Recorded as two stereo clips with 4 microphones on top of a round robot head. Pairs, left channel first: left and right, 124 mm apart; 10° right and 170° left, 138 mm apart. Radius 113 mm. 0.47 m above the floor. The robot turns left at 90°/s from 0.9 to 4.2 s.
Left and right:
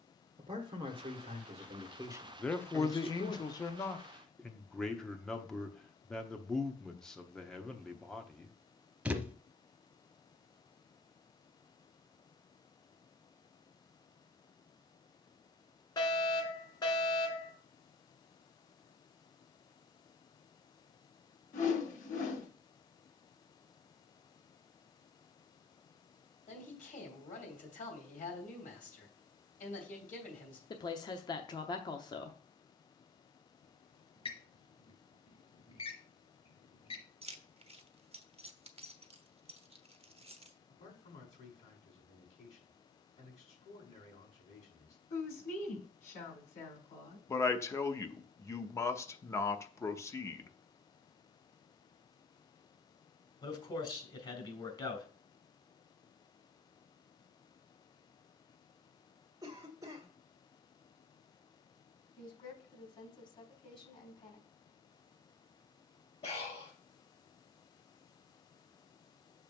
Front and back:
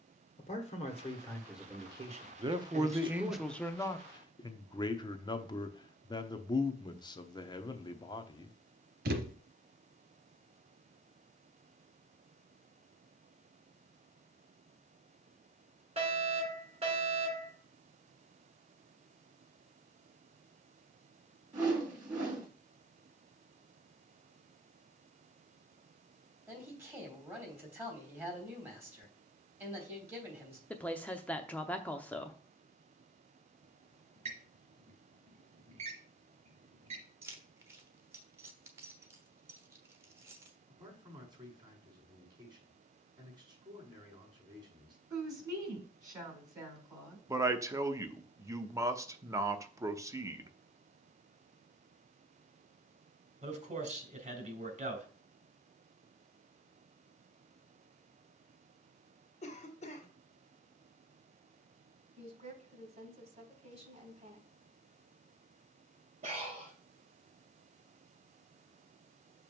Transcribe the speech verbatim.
Apart from our three factors of indication, an Therefore, the extraordinary angels are not in greater number than the movements of the heavenly body. Then he came running to tell me he had a new master, and that he had given him... The place has that drawback also. Apart from our three factors of indication, an extraordinary observation is... Who's me? shouted Santa Claus. But I tell you, you must not proceed. But of course, it had to be worked out. He was gripped with a sense of suffocation and panic.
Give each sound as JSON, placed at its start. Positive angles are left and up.
{"t": 0.4, "sound": "a man speaking", "azimuth_deg": -40, "distance_m": 1.6}
{"t": 2.4, "sound": "a man speaking", "azimuth_deg": 170, "distance_m": 0.9}
{"t": 9.1, "sound": "a thud", "azimuth_deg": -170, "distance_m": 0.8}
{"t": 16.0, "sound": "a fire alarm", "azimuth_deg": 135, "distance_m": 3.5}
{"t": 21.5, "sound": "a whoosh", "azimuth_deg": 110, "distance_m": 4.5}
{"t": 26.5, "sound": "a man speaking", "azimuth_deg": 100, "distance_m": 4.0}
{"t": 30.7, "sound": "a woman speaking", "azimuth_deg": 65, "distance_m": 0.8}
{"t": 33.6, "sound": "a squeak", "azimuth_deg": 135, "distance_m": 4.0}
{"t": 37.2, "sound": "keys jangling", "azimuth_deg": -115, "distance_m": 1.0}
{"t": 40.7, "sound": "a man speaking", "azimuth_deg": 115, "distance_m": 4.5}
{"t": 45.1, "sound": "a woman speaking", "azimuth_deg": 105, "distance_m": 4.0}
{"t": 47.3, "sound": "a woman speaking", "azimuth_deg": 130, "distance_m": 0.9}
{"t": 53.4, "sound": "a man speaking", "azimuth_deg": 140, "distance_m": 2.5}
{"t": 59.4, "sound": "a cough", "azimuth_deg": -30, "distance_m": 1.6}
{"t": 62.2, "sound": "a woman speaking", "azimuth_deg": 135, "distance_m": 3.0}
{"t": 66.2, "sound": "breathing", "azimuth_deg": 130, "distance_m": 3.0}